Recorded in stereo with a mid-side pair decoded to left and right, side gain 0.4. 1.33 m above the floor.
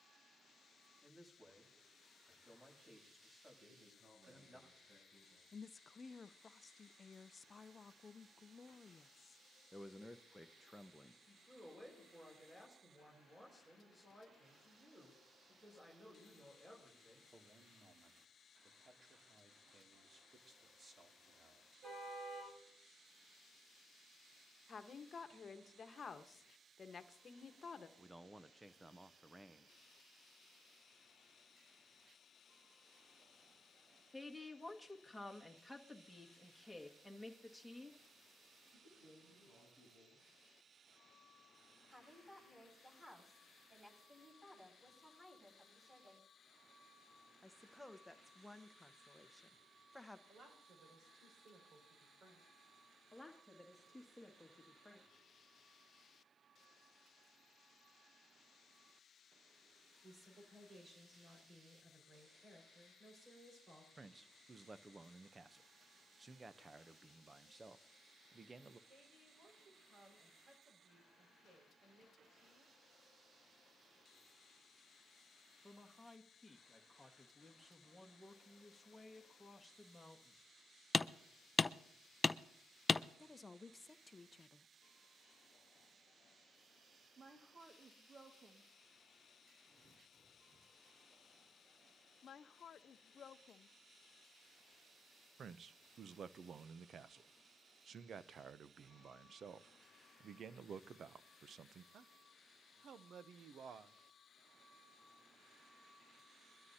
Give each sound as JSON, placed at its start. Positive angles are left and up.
{"t": 1.0, "sound": "a man speaking", "azimuth_deg": -20, "distance_m": 8.0}
{"t": 3.6, "sound": "a man speaking", "azimuth_deg": -50, "distance_m": 8.0}
{"t": 5.5, "sound": "a woman speaking", "azimuth_deg": 35, "distance_m": 0.5}
{"t": 9.7, "sound": "a man speaking", "azimuth_deg": -5, "distance_m": 0.8}
{"t": 11.3, "sound": "a man speaking", "azimuth_deg": -20, "distance_m": 5.5}
{"t": 17.3, "sound": "a man speaking", "azimuth_deg": -40, "distance_m": 2.5}
{"t": 21.8, "sound": "a car horn", "azimuth_deg": -60, "distance_m": 9.0}
{"t": 24.7, "sound": "a woman speaking", "azimuth_deg": 40, "distance_m": 1.3}
{"t": 28.0, "sound": "a man speaking", "azimuth_deg": -20, "distance_m": 0.7}
{"t": 34.1, "sound": "a woman speaking", "azimuth_deg": 0, "distance_m": 1.8}
{"t": 38.7, "sound": "a man speaking", "azimuth_deg": -65, "distance_m": 10.0}
{"t": 41.9, "sound": "a woman speaking", "azimuth_deg": -15, "distance_m": 8.5}
{"t": 47.4, "sound": "a woman speaking", "azimuth_deg": 5, "distance_m": 1.0}
{"t": 50.3, "sound": "a woman speaking", "azimuth_deg": -65, "distance_m": 5.5}
{"t": 53.1, "sound": "a woman speaking", "azimuth_deg": 0, "distance_m": 2.0}
{"t": 60.0, "sound": "a woman speaking", "azimuth_deg": -45, "distance_m": 5.0}
{"t": 64.0, "sound": "a man speaking", "azimuth_deg": -30, "distance_m": 0.8}
{"t": 68.9, "sound": "a woman speaking", "azimuth_deg": -60, "distance_m": 5.0}
{"t": 75.6, "sound": "a man speaking", "azimuth_deg": 5, "distance_m": 1.5}
{"t": 80.9, "sound": "hammering", "azimuth_deg": 20, "distance_m": 0.6}
{"t": 83.2, "sound": "a woman speaking", "azimuth_deg": 20, "distance_m": 0.8}
{"t": 87.2, "sound": "a woman speaking", "azimuth_deg": -40, "distance_m": 1.7}
{"t": 89.7, "sound": "tearing paper", "azimuth_deg": -50, "distance_m": 6.0}
{"t": 92.2, "sound": "a woman speaking", "azimuth_deg": 55, "distance_m": 0.6}
{"t": 95.4, "sound": "a man speaking", "azimuth_deg": -55, "distance_m": 0.6}
{"t": 101.9, "sound": "a man speaking", "azimuth_deg": -65, "distance_m": 0.6}